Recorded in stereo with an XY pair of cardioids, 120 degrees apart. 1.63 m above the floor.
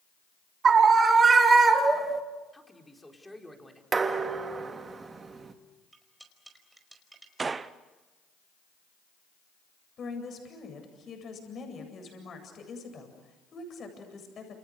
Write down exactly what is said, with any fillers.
How can you be so sure you are going to... During this period, he addressed many of his remarks to Isabel, who accepted this evidence.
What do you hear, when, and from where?
0.6 s a scream: 45° right, 5 m; by 2.2 s 15° right, 3.5 m
2.5 s a man speaking: 5° left, 4.5 m
3.9 s dishes clattering: 35° right, 1.9 m
5.9 s cutlery clinking: 15° right, 5 m
7.4 s a gunshot: 30° right, 0.9 m
10.0 s a woman speaking: 40° left, 8 m